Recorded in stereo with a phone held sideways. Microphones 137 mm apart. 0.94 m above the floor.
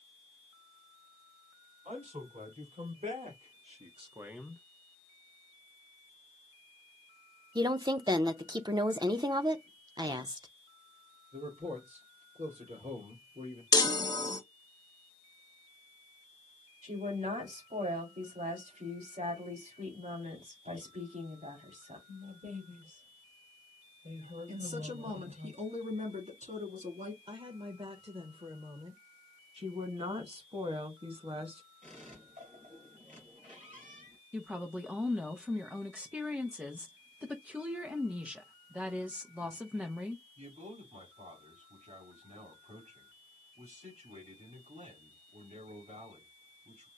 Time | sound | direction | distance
1.9 | a man speaking | 80° right | 4 m
7.5 | a woman speaking | 35° right (ahead or behind) | 0.6 m
11.3 | a man speaking | 75° right (ahead or behind) | 3.5 m
13.7 | a chime | 30° left (ahead or behind) | 0.6 m
16.8 | a woman speaking | 80° right | 2.5 m
22.1 | a woman speaking | 80° right | 3.5 m
24.5 | a woman speaking | 65° right (ahead or behind) | 2.0 m
27.3 | a woman speaking | 45° right (ahead or behind) | 1.0 m
29.6 | a woman speaking | 50° right (ahead or behind) | 1.3 m
31.8 | a squeak | 85° right | 3 m
34.3 | a woman speaking | 10° right (ahead or behind) | 0.7 m
40.4 | a man speaking | 75° right (ahead or behind) | 2.5 m